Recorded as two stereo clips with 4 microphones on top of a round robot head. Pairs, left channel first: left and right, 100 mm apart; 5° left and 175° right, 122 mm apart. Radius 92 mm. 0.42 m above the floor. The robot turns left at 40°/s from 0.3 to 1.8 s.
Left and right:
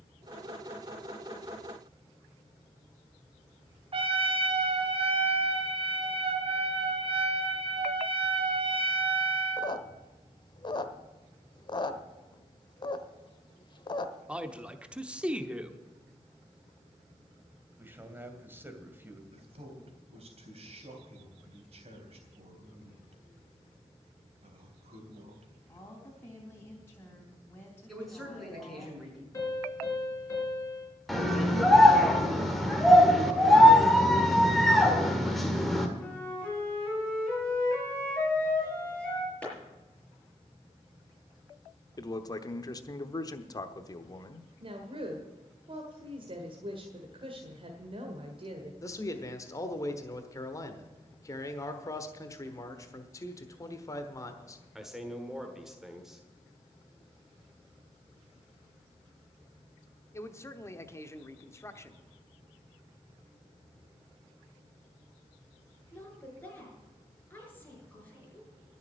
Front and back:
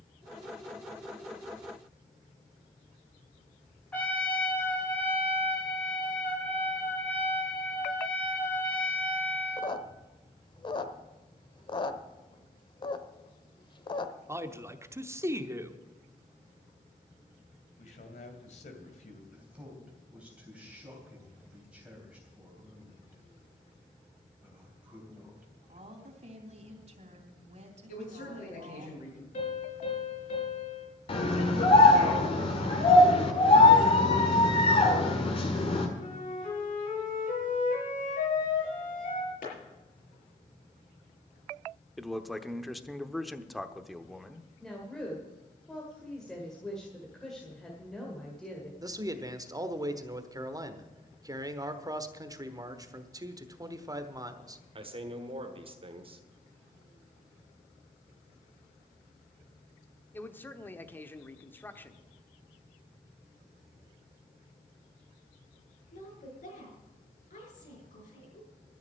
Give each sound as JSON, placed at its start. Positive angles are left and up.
{"t": 3.9, "sound": "a trumpet", "azimuth_deg": -75, "distance_m": 2.0}
{"t": 9.6, "sound": "a squeak", "azimuth_deg": 50, "distance_m": 1.0}
{"t": 14.3, "sound": "a man speaking", "azimuth_deg": -155, "distance_m": 0.9}
{"t": 17.8, "sound": "a man speaking", "azimuth_deg": -20, "distance_m": 2.0}
{"t": 19.3, "sound": "a man speaking", "azimuth_deg": -95, "distance_m": 3.5}
{"t": 25.7, "sound": "a woman speaking", "azimuth_deg": 160, "distance_m": 3.0}
{"t": 27.9, "sound": "a man speaking", "azimuth_deg": 0, "distance_m": 6.5}
{"t": 29.3, "sound": "a piano", "azimuth_deg": 30, "distance_m": 5.5}
{"t": 31.1, "sound": "a scream", "azimuth_deg": 0, "distance_m": 1.8}
{"t": 36.0, "sound": "a flute", "azimuth_deg": 10, "distance_m": 7.5}
{"t": 39.4, "sound": "a clap", "azimuth_deg": 15, "distance_m": 7.0}
{"t": 42.0, "sound": "a man speaking", "azimuth_deg": 95, "distance_m": 0.9}
{"t": 44.6, "sound": "a woman speaking", "azimuth_deg": -80, "distance_m": 1.8}
{"t": 48.8, "sound": "a man speaking", "azimuth_deg": 135, "distance_m": 1.3}
{"t": 54.8, "sound": "a man speaking", "azimuth_deg": -175, "distance_m": 1.5}
{"t": 60.1, "sound": "a man speaking", "azimuth_deg": 65, "distance_m": 1.1}
{"t": 65.9, "sound": "a woman speaking", "azimuth_deg": 20, "distance_m": 6.5}